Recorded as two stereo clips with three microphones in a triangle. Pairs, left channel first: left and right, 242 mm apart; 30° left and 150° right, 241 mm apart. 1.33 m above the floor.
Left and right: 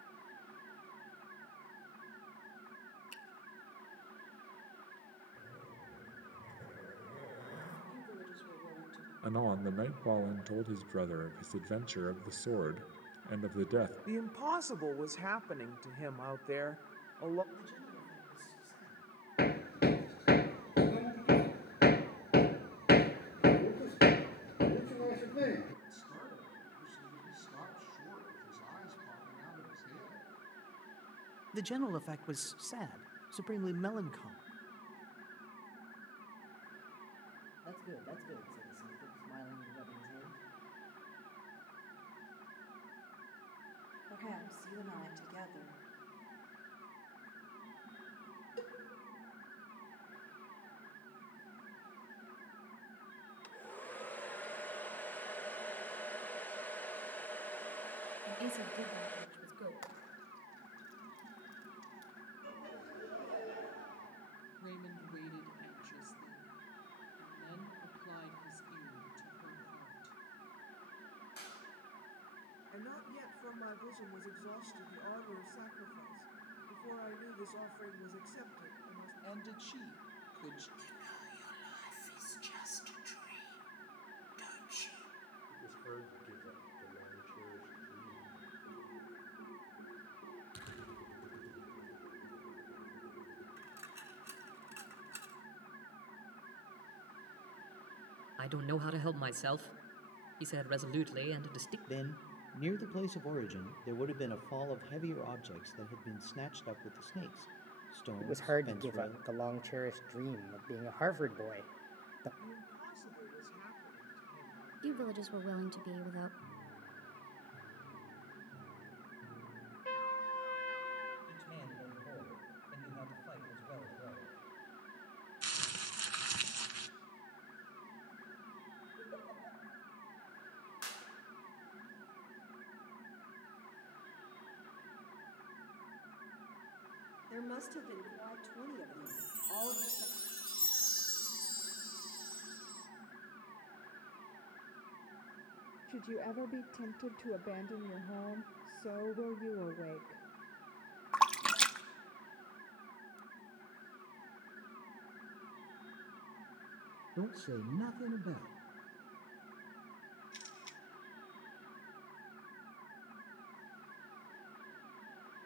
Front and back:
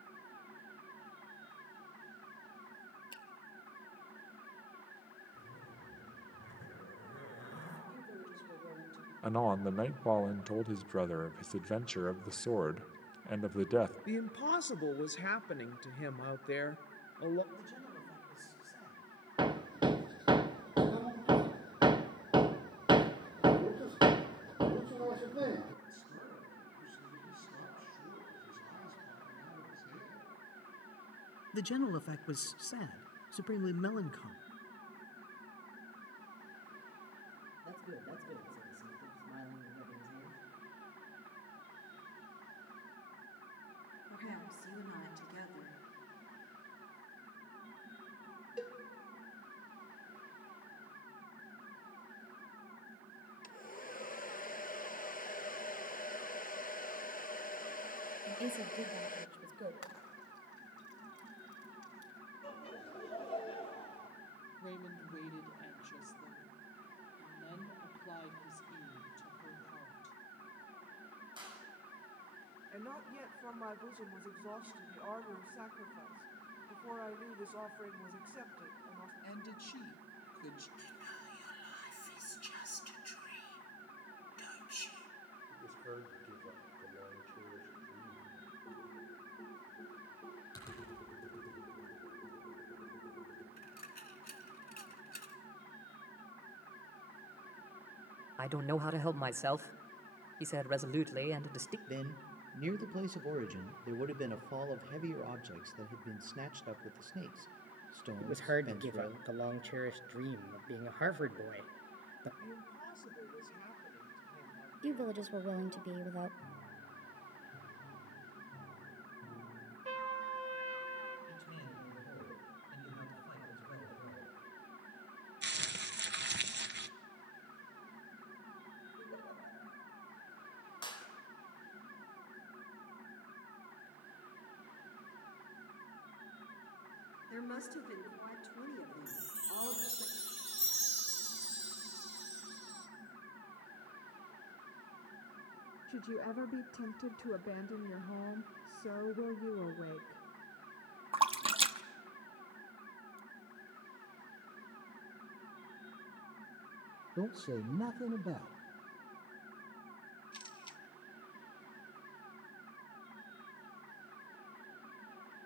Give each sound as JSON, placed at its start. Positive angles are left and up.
{"t": 3.1, "sound": "a finger snap", "azimuth_deg": 100, "distance_m": 1.6}
{"t": 5.3, "sound": "a zipper", "azimuth_deg": 30, "distance_m": 7.5}
{"t": 7.9, "sound": "a woman speaking", "azimuth_deg": 160, "distance_m": 4.0}
{"t": 9.2, "sound": "a man speaking", "azimuth_deg": -60, "distance_m": 0.7}
{"t": 14.1, "sound": "a woman speaking", "azimuth_deg": -15, "distance_m": 0.6}
{"t": 17.5, "sound": "a man speaking", "azimuth_deg": 130, "distance_m": 7.0}
{"t": 19.4, "sound": "hammering", "azimuth_deg": 140, "distance_m": 0.5}
{"t": 25.8, "sound": "a man speaking", "azimuth_deg": 180, "distance_m": 9.0}
{"t": 31.5, "sound": "a man speaking", "azimuth_deg": 0, "distance_m": 0.6}
{"t": 37.6, "sound": "a man speaking", "azimuth_deg": 170, "distance_m": 2.0}
{"t": 44.1, "sound": "a woman speaking", "azimuth_deg": 35, "distance_m": 3.5}
{"t": 48.6, "sound": "a cowbell", "azimuth_deg": 125, "distance_m": 2.0}
{"t": 53.4, "sound": "a hair dryer", "azimuth_deg": 15, "distance_m": 0.6}
{"t": 58.3, "sound": "a woman speaking", "azimuth_deg": -95, "distance_m": 1.8}
{"t": 59.8, "sound": "frying", "azimuth_deg": 55, "distance_m": 4.5}
{"t": 62.4, "sound": "laughter", "azimuth_deg": 95, "distance_m": 3.5}
{"t": 64.6, "sound": "a woman speaking", "azimuth_deg": 90, "distance_m": 2.0}
{"t": 71.4, "sound": "a clap", "azimuth_deg": 140, "distance_m": 8.5}
{"t": 72.7, "sound": "a woman speaking", "azimuth_deg": 125, "distance_m": 1.8}
{"t": 79.2, "sound": "a woman speaking", "azimuth_deg": 25, "distance_m": 2.0}
{"t": 80.8, "sound": "whispering", "azimuth_deg": 45, "distance_m": 3.0}
{"t": 85.5, "sound": "a man speaking", "azimuth_deg": 150, "distance_m": 5.0}
{"t": 88.7, "sound": "typing on a keyboard", "azimuth_deg": 105, "distance_m": 10.0}
{"t": 93.6, "sound": "a dropped coin", "azimuth_deg": -15, "distance_m": 1.9}
{"t": 98.4, "sound": "a man speaking", "azimuth_deg": -70, "distance_m": 0.7}
{"t": 101.9, "sound": "a man speaking", "azimuth_deg": 155, "distance_m": 1.1}
{"t": 108.2, "sound": "a man speaking", "azimuth_deg": -165, "distance_m": 0.8}
{"t": 112.4, "sound": "a woman speaking", "azimuth_deg": 85, "distance_m": 1.7}
{"t": 114.8, "sound": "a woman speaking", "azimuth_deg": -85, "distance_m": 0.5}
{"t": 116.4, "sound": "a piano", "azimuth_deg": 95, "distance_m": 8.5}
{"t": 119.8, "sound": "a trumpet", "azimuth_deg": 150, "distance_m": 2.5}
{"t": 121.3, "sound": "a man speaking", "azimuth_deg": 25, "distance_m": 6.0}
{"t": 125.4, "sound": "crumpling", "azimuth_deg": -100, "distance_m": 0.8}
{"t": 129.0, "sound": "a giggle", "azimuth_deg": 35, "distance_m": 8.5}
{"t": 130.8, "sound": "a clap", "azimuth_deg": 100, "distance_m": 4.0}
{"t": 137.3, "sound": "a woman speaking", "azimuth_deg": 25, "distance_m": 3.0}
{"t": 139.1, "sound": "a chime", "azimuth_deg": 145, "distance_m": 2.0}
{"t": 145.9, "sound": "a woman speaking", "azimuth_deg": 40, "distance_m": 0.5}
{"t": 151.1, "sound": "a splash", "azimuth_deg": 175, "distance_m": 0.8}
{"t": 157.2, "sound": "a man speaking", "azimuth_deg": -75, "distance_m": 0.6}
{"t": 160.3, "sound": "a camera shutter", "azimuth_deg": 95, "distance_m": 1.0}